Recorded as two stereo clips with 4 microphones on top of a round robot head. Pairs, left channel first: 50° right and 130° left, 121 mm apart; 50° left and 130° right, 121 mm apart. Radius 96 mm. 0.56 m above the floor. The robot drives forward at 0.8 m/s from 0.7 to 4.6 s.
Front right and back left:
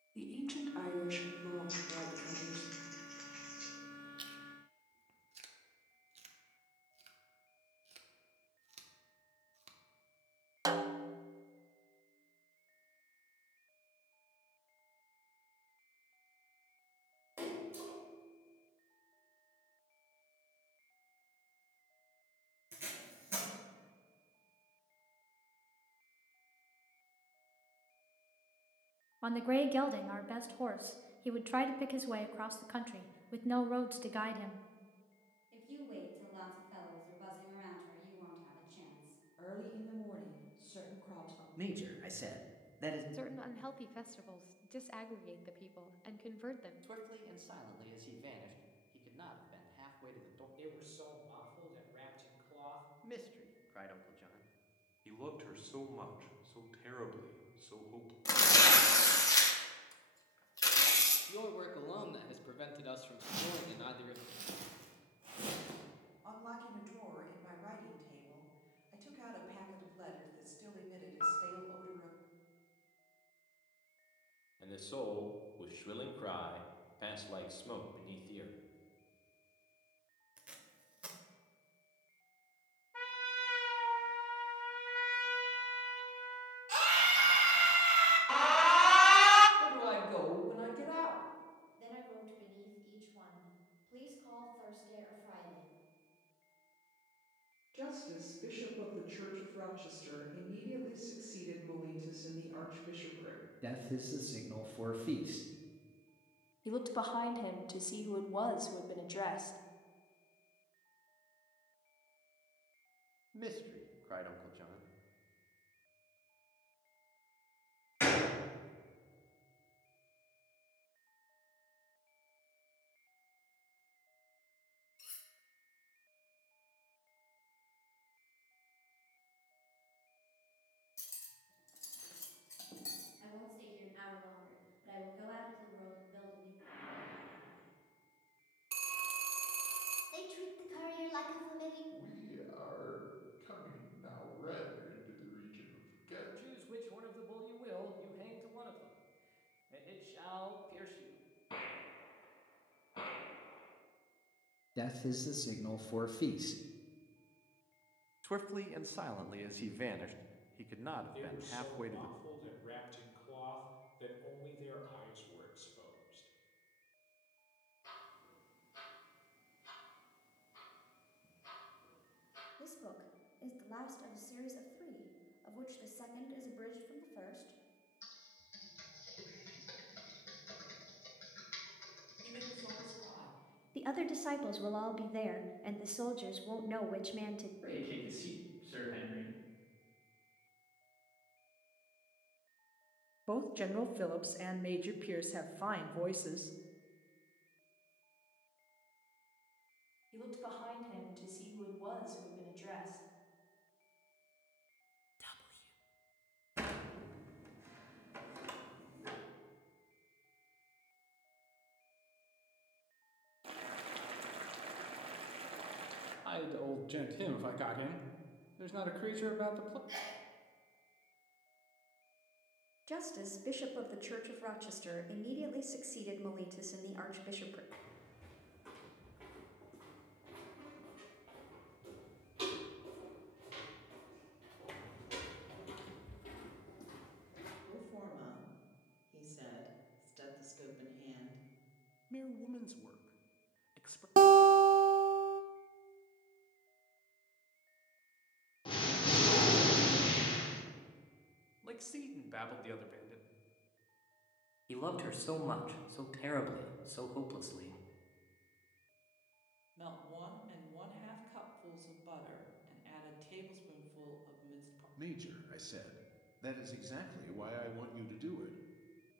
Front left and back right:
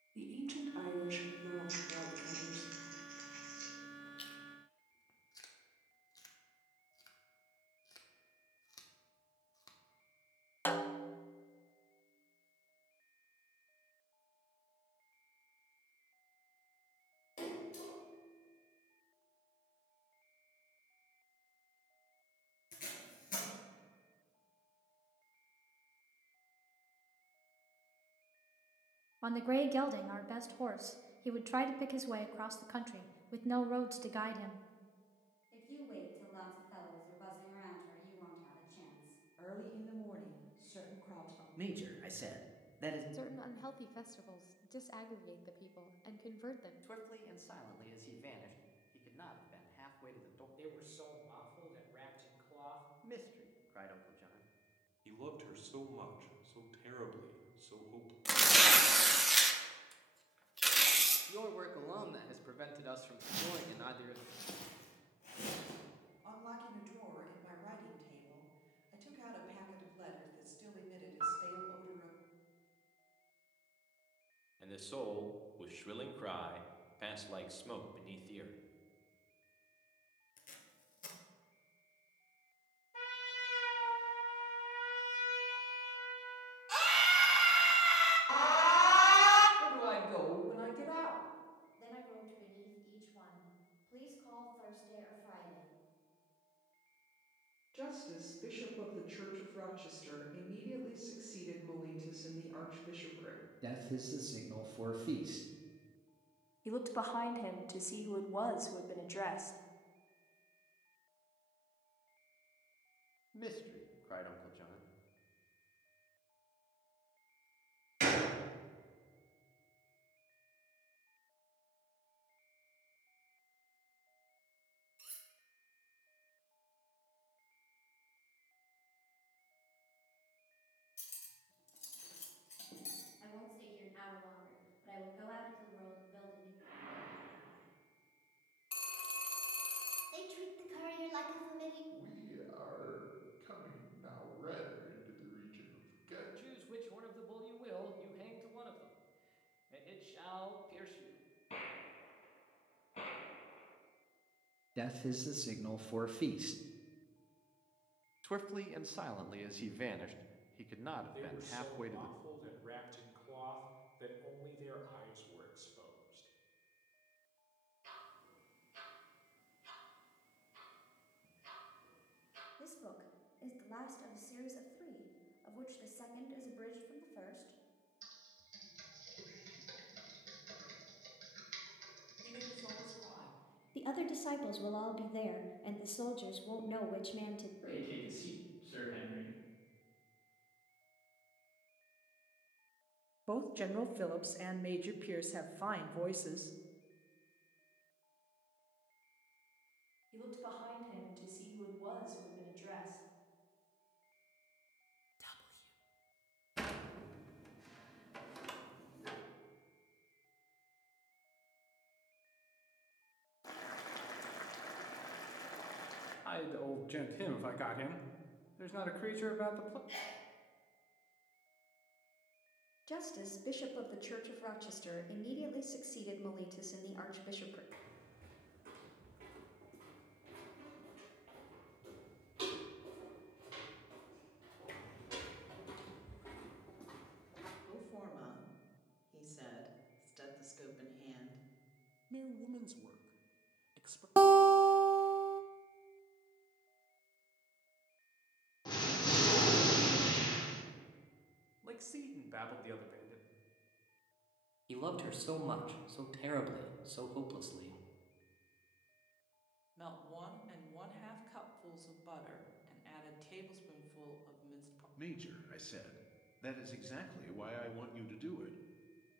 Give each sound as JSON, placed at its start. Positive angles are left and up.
{"t": 0.1, "sound": "a woman speaking", "azimuth_deg": -135, "distance_m": 1.8}
{"t": 1.7, "sound": "scissors", "azimuth_deg": -100, "distance_m": 1.1}
{"t": 4.2, "sound": "chewing", "azimuth_deg": 85, "distance_m": 0.9}
{"t": 10.7, "sound": "a snare drum", "azimuth_deg": 105, "distance_m": 0.7}
{"t": 17.4, "sound": "a splash", "azimuth_deg": 60, "distance_m": 3.0}
{"t": 22.7, "sound": "tape being pulled", "azimuth_deg": 60, "distance_m": 3.0}
{"t": 29.2, "sound": "a woman speaking", "azimuth_deg": -170, "distance_m": 0.8}
{"t": 35.5, "sound": "a woman speaking", "azimuth_deg": 115, "distance_m": 3.5}
{"t": 39.4, "sound": "a woman speaking", "azimuth_deg": -15, "distance_m": 1.5}
{"t": 41.6, "sound": "a man speaking", "azimuth_deg": 175, "distance_m": 1.1}
{"t": 43.1, "sound": "a woman speaking", "azimuth_deg": 25, "distance_m": 0.7}
{"t": 46.8, "sound": "a man speaking", "azimuth_deg": 115, "distance_m": 1.2}
{"t": 50.6, "sound": "a man speaking", "azimuth_deg": 155, "distance_m": 1.7}
{"t": 53.0, "sound": "a man speaking", "azimuth_deg": -130, "distance_m": 1.0}
{"t": 55.0, "sound": "a man speaking", "azimuth_deg": -150, "distance_m": 1.2}
{"t": 58.2, "sound": "tearing paper", "azimuth_deg": -40, "distance_m": 1.2}
{"t": 61.3, "sound": "a man speaking", "azimuth_deg": -70, "distance_m": 1.0}
{"t": 63.2, "sound": "footsteps", "azimuth_deg": -155, "distance_m": 1.2}
{"t": 66.2, "sound": "a woman speaking", "azimuth_deg": -165, "distance_m": 2.5}
{"t": 71.2, "sound": "a piano", "azimuth_deg": -85, "distance_m": 1.2}
{"t": 74.6, "sound": "a man speaking", "azimuth_deg": -40, "distance_m": 1.2}
{"t": 80.4, "sound": "tape being pulled", "azimuth_deg": 50, "distance_m": 1.1}
{"t": 82.9, "sound": "a trumpet", "azimuth_deg": 30, "distance_m": 3.0}
{"t": 86.7, "sound": "a scream", "azimuth_deg": 140, "distance_m": 3.0}
{"t": 88.3, "sound": "an alarm", "azimuth_deg": 35, "distance_m": 0.8}
{"t": 89.6, "sound": "a woman speaking", "azimuth_deg": -5, "distance_m": 3.0}
{"t": 91.8, "sound": "a woman speaking", "azimuth_deg": 110, "distance_m": 3.5}
{"t": 97.7, "sound": "a woman speaking", "azimuth_deg": 145, "distance_m": 2.0}
{"t": 103.6, "sound": "a man speaking", "azimuth_deg": -160, "distance_m": 1.0}
{"t": 106.7, "sound": "a woman speaking", "azimuth_deg": -10, "distance_m": 1.0}
{"t": 113.3, "sound": "a man speaking", "azimuth_deg": 90, "distance_m": 1.0}
{"t": 118.0, "sound": "a gunshot", "azimuth_deg": -120, "distance_m": 2.0}
{"t": 125.0, "sound": "cutlery clinking", "azimuth_deg": -55, "distance_m": 1.7}
{"t": 131.0, "sound": "cutlery clinking", "azimuth_deg": 20, "distance_m": 1.7}
{"t": 133.2, "sound": "a woman speaking", "azimuth_deg": 120, "distance_m": 4.0}
{"t": 136.6, "sound": "a whoosh", "azimuth_deg": -125, "distance_m": 2.5}
{"t": 138.7, "sound": "a phone ringing", "azimuth_deg": 95, "distance_m": 1.0}
{"t": 140.1, "sound": "a woman speaking", "azimuth_deg": -100, "distance_m": 2.0}
{"t": 141.9, "sound": "a man speaking", "azimuth_deg": -90, "distance_m": 3.0}
{"t": 146.4, "sound": "a man speaking", "azimuth_deg": 155, "distance_m": 1.3}
{"t": 151.5, "sound": "a gunshot", "azimuth_deg": 5, "distance_m": 1.3}
{"t": 154.8, "sound": "a man speaking", "azimuth_deg": -55, "distance_m": 0.6}
{"t": 158.2, "sound": "a man speaking", "azimuth_deg": 170, "distance_m": 0.7}
{"t": 161.1, "sound": "a man speaking", "azimuth_deg": -70, "distance_m": 1.9}
{"t": 167.8, "sound": "ticking", "azimuth_deg": -115, "distance_m": 2.5}
{"t": 172.6, "sound": "a woman speaking", "azimuth_deg": -5, "distance_m": 1.4}
{"t": 178.0, "sound": "typing on a keyboard", "azimuth_deg": -120, "distance_m": 2.0}
{"t": 182.2, "sound": "a woman speaking", "azimuth_deg": 160, "distance_m": 3.5}
{"t": 183.8, "sound": "a woman speaking", "azimuth_deg": 55, "distance_m": 0.8}
{"t": 187.6, "sound": "a man speaking", "azimuth_deg": 60, "distance_m": 3.5}
{"t": 193.3, "sound": "a woman speaking", "azimuth_deg": 180, "distance_m": 0.8}
{"t": 200.1, "sound": "a woman speaking", "azimuth_deg": -135, "distance_m": 3.5}
{"t": 205.2, "sound": "whispering", "azimuth_deg": 5, "distance_m": 0.9}
{"t": 206.6, "sound": "a sliding door", "azimuth_deg": 135, "distance_m": 1.3}
{"t": 213.4, "sound": "boiling", "azimuth_deg": 105, "distance_m": 1.0}
{"t": 216.2, "sound": "a man speaking", "azimuth_deg": 115, "distance_m": 1.0}
{"t": 219.9, "sound": "a sneeze", "azimuth_deg": 80, "distance_m": 1.8}
{"t": 222.9, "sound": "a woman speaking", "azimuth_deg": 80, "distance_m": 1.2}
{"t": 227.7, "sound": "footsteps", "azimuth_deg": -125, "distance_m": 1.8}
{"t": 234.7, "sound": "footsteps", "azimuth_deg": 40, "distance_m": 0.9}
{"t": 237.6, "sound": "a woman speaking", "azimuth_deg": 140, "distance_m": 2.0}
{"t": 242.1, "sound": "a woman speaking", "azimuth_deg": -125, "distance_m": 0.7}
{"t": 244.2, "sound": "a guitar", "azimuth_deg": 150, "distance_m": 0.5}
{"t": 248.7, "sound": "an explosion", "azimuth_deg": -5, "distance_m": 1.6}
{"t": 251.6, "sound": "a man speaking", "azimuth_deg": -130, "distance_m": 1.0}
{"t": 254.7, "sound": "a man speaking", "azimuth_deg": -115, "distance_m": 1.2}
{"t": 259.8, "sound": "a woman speaking", "azimuth_deg": 140, "distance_m": 1.5}
{"t": 265.0, "sound": "a man speaking", "azimuth_deg": 120, "distance_m": 1.1}